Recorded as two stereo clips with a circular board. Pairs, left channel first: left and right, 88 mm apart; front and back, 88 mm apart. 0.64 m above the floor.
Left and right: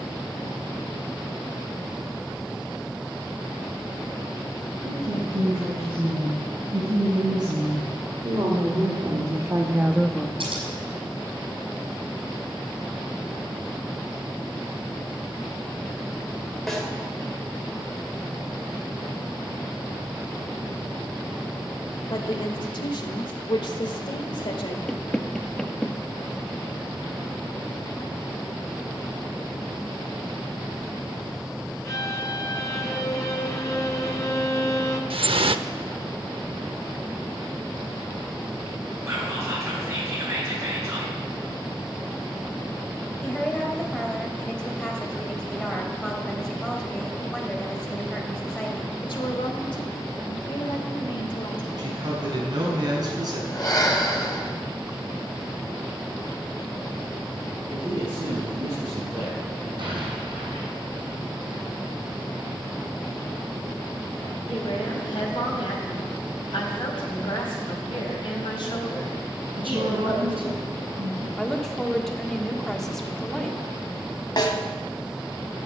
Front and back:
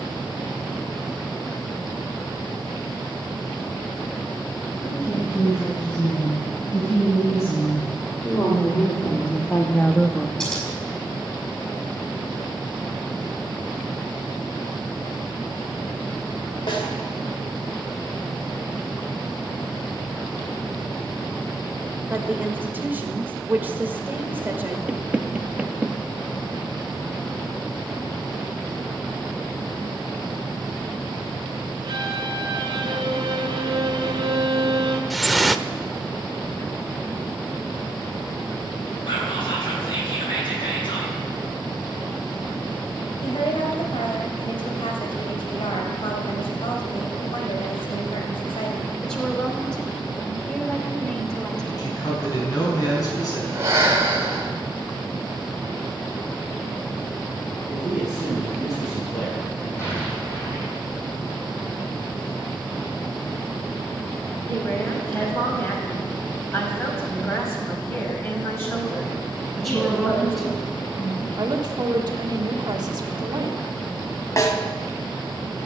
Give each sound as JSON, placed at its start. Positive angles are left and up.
{"t": 4.8, "sound": "a woman speaking", "azimuth_deg": -55, "distance_m": 6.5}
{"t": 10.4, "sound": "scissors", "azimuth_deg": -80, "distance_m": 5.5}
{"t": 16.7, "sound": "a snare drum", "azimuth_deg": 5, "distance_m": 3.0}
{"t": 22.1, "sound": "a woman speaking", "azimuth_deg": 115, "distance_m": 1.9}
{"t": 24.9, "sound": "knocking", "azimuth_deg": 155, "distance_m": 0.6}
{"t": 31.8, "sound": "a violin", "azimuth_deg": 145, "distance_m": 1.7}
{"t": 35.1, "sound": "dripping", "azimuth_deg": -90, "distance_m": 0.6}
{"t": 39.1, "sound": "whispering", "azimuth_deg": -30, "distance_m": 7.0}
{"t": 43.2, "sound": "a woman speaking", "azimuth_deg": 10, "distance_m": 3.0}
{"t": 49.0, "sound": "a woman speaking", "azimuth_deg": 80, "distance_m": 2.5}
{"t": 51.8, "sound": "a man speaking", "azimuth_deg": -45, "distance_m": 6.0}
{"t": 53.5, "sound": "breathing", "azimuth_deg": 125, "distance_m": 2.5}
{"t": 57.7, "sound": "a man speaking", "azimuth_deg": -45, "distance_m": 8.0}
{"t": 59.8, "sound": "an explosion", "azimuth_deg": -60, "distance_m": 5.0}
{"t": 64.5, "sound": "a woman speaking", "azimuth_deg": 60, "distance_m": 4.5}
{"t": 69.6, "sound": "a woman speaking", "azimuth_deg": -85, "distance_m": 4.5}
{"t": 71.4, "sound": "a woman speaking", "azimuth_deg": 175, "distance_m": 1.6}
{"t": 74.4, "sound": "a snare drum", "azimuth_deg": 55, "distance_m": 1.7}